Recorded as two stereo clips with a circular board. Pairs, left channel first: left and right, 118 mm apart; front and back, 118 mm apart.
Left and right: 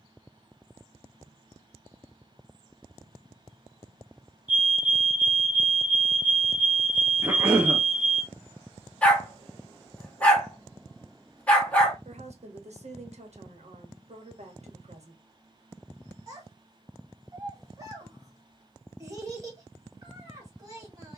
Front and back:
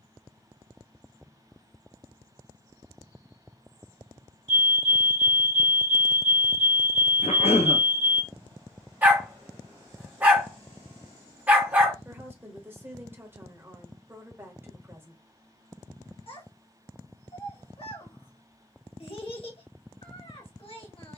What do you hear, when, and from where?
4.5 s a fire alarm: 15° right, 1.9 m
7.2 s a cough: 15° right, 0.8 m
9.0 s a dog barking: 140° left, 1.1 m
12.1 s a woman speaking: 110° right, 1.0 m
16.3 s a child speaking: 30° right, 1.5 m